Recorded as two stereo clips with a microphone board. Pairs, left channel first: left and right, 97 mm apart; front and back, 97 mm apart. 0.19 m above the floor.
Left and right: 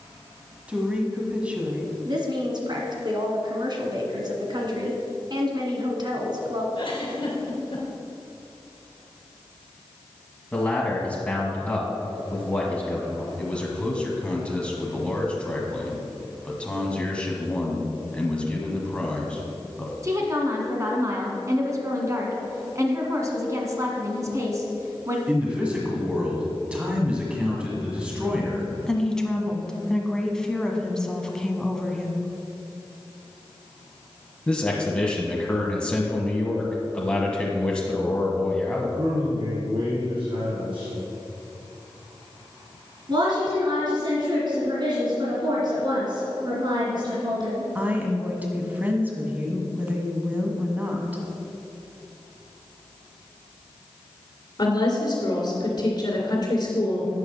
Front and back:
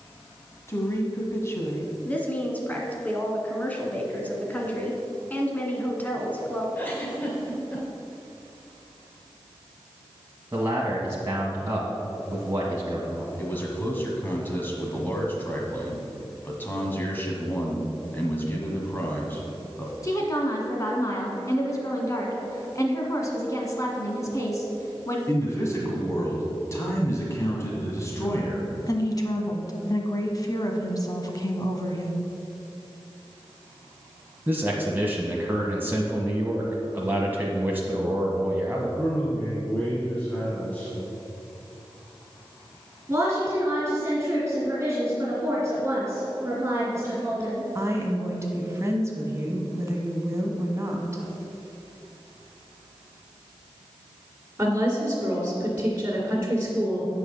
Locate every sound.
0.7 s a woman speaking: 25° right, 1.4 m
2.0 s a woman speaking: 70° right, 1.6 m
6.8 s a giggle: 70° left, 2 m
10.5 s a man speaking: 150° left, 1.2 m
13.4 s a man speaking: 30° left, 1.6 m
20.0 s a woman speaking: 45° right, 1.6 m
25.3 s a man speaking: 20° right, 1.8 m
28.9 s a woman speaking: 10° left, 1.2 m
34.5 s a man speaking: 150° left, 1.0 m
39.0 s a man speaking: 75° right, 2 m
43.1 s a woman speaking: 125° right, 3 m
47.8 s a woman speaking: 150° right, 1.4 m
54.6 s a woman speaking: 115° left, 2.5 m